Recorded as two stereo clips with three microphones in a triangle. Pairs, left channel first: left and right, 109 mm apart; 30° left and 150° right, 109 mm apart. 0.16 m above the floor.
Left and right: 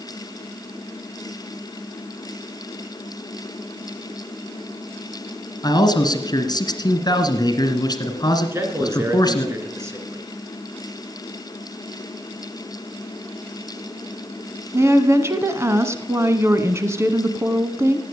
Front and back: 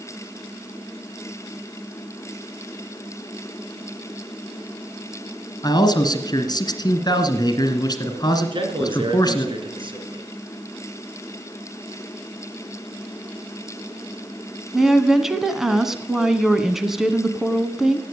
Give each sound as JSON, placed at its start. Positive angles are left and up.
{"t": 5.6, "sound": "a man speaking", "azimuth_deg": 60, "distance_m": 1.8}
{"t": 8.5, "sound": "a man speaking", "azimuth_deg": -145, "distance_m": 2.5}
{"t": 14.7, "sound": "a woman speaking", "azimuth_deg": -65, "distance_m": 1.1}